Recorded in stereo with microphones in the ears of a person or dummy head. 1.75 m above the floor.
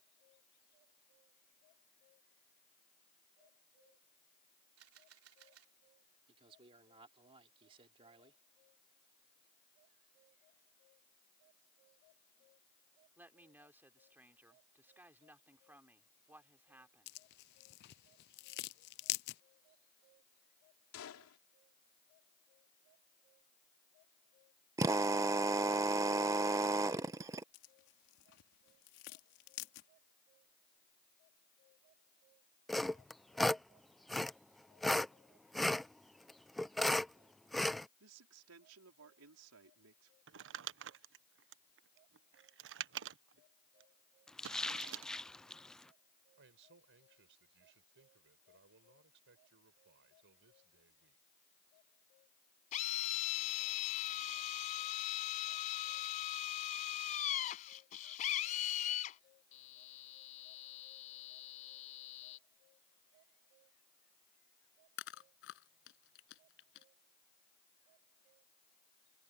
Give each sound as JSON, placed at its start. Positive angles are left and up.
{"t": 4.8, "sound": "a camera shutter", "side_deg": -90}
{"t": 6.3, "sound": "a man speaking", "side_deg": -30}
{"t": 13.2, "sound": "a woman speaking", "side_deg": -10}
{"t": 17.1, "sound": "tearing paper", "side_deg": 60}
{"t": 20.9, "sound": "a gunshot", "side_deg": 85}
{"t": 24.8, "sound": "a drill", "side_deg": -20}
{"t": 27.5, "sound": "tearing paper", "side_deg": 65}
{"t": 32.7, "sound": "sawing", "side_deg": 0}
{"t": 38.0, "sound": "a man speaking", "side_deg": -80}
{"t": 40.3, "sound": "crumpling", "side_deg": -70}
{"t": 44.3, "sound": "a splash", "side_deg": 0}
{"t": 46.4, "sound": "a man speaking", "side_deg": -70}
{"t": 52.7, "sound": "a drill", "side_deg": 40}
{"t": 59.5, "sound": "a buzzer", "side_deg": 35}
{"t": 65.0, "sound": "chewing", "side_deg": 65}